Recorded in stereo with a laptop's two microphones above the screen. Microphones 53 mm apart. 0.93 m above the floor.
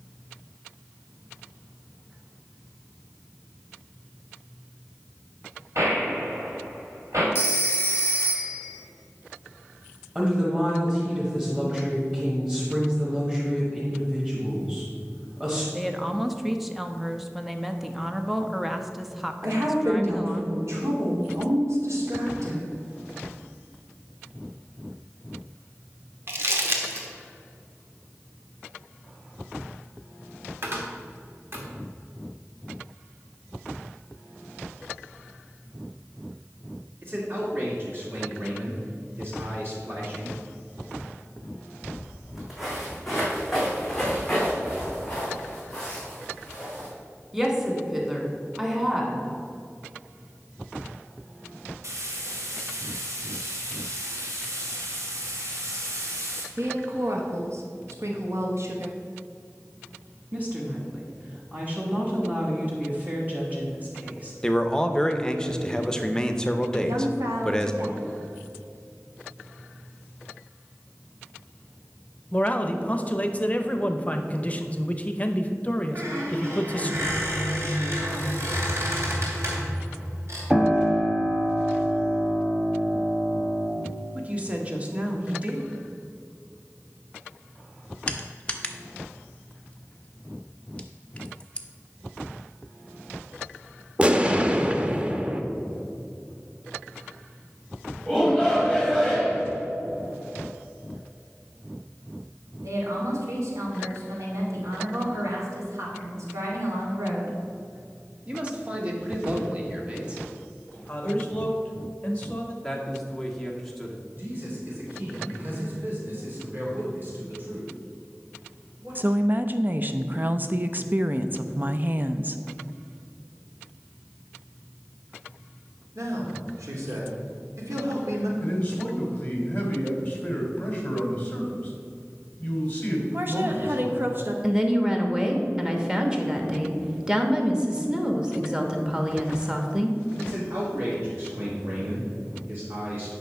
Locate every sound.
5.8 s a gunshot: 70° right (ahead or behind), 3 m
7.3 s a phone ringing: 45° left (ahead or behind), 1.3 m
10.2 s a woman speaking: 15° right (ahead or behind), 1.5 m
15.7 s a woman speaking: 5° right (ahead or behind), 0.9 m
19.4 s a woman speaking: 70° right (ahead or behind), 3 m
26.3 s crumpling: 55° right (ahead or behind), 1.2 m
30.6 s a cupboard door: 50° right (ahead or behind), 1.3 m
37.0 s a man speaking: 45° right (ahead or behind), 2 m
41.8 s footsteps: 10° right (ahead or behind), 3 m; by 46.9 s 15° left (ahead or behind), 5.5 m
47.3 s a woman speaking: 10° right (ahead or behind), 1.8 m
51.8 s frying: 75° right (ahead or behind), 1.6 m
56.5 s a woman speaking: 60° right (ahead or behind), 1.0 m
60.3 s a woman speaking: 30° right (ahead or behind), 1.0 m
64.4 s a man speaking: 15° left (ahead or behind), 0.6 m
66.7 s a woman speaking: 60° right (ahead or behind), 1.4 m
72.3 s a man speaking: 30° left (ahead or behind), 0.6 m
76.0 s a squeak: 65° right (ahead or behind), 2.5 m
80.5 s a piano: 10° right (ahead or behind), 1.7 m
84.2 s a woman speaking: 25° right (ahead or behind), 1.5 m
88.1 s crushing: 25° left (ahead or behind), 0.9 m
94.0 s an explosion: 25° right (ahead or behind), 0.6 m
98.1 s a shout: 5° left (ahead or behind), 0.9 m
102.6 s a woman speaking: 80° right, 2.5 m
108.3 s a man speaking: 25° right (ahead or behind), 1.9 m
110.7 s a man speaking: 25° left (ahead or behind), 1.8 m
112.6 s a man speaking: 5° left (ahead or behind), 1.9 m
114.1 s a man speaking: 40° right (ahead or behind), 2.5 m
119.0 s a woman speaking: 35° right (ahead or behind), 0.5 m
126.0 s a man speaking: 85° right, 2 m
128.4 s a man speaking: 25° left (ahead or behind), 3 m
133.1 s a woman speaking: 40° right (ahead or behind), 1.2 m
134.4 s a woman speaking: 15° right (ahead or behind), 1.0 m
140.2 s a man speaking: 55° right (ahead or behind), 1.6 m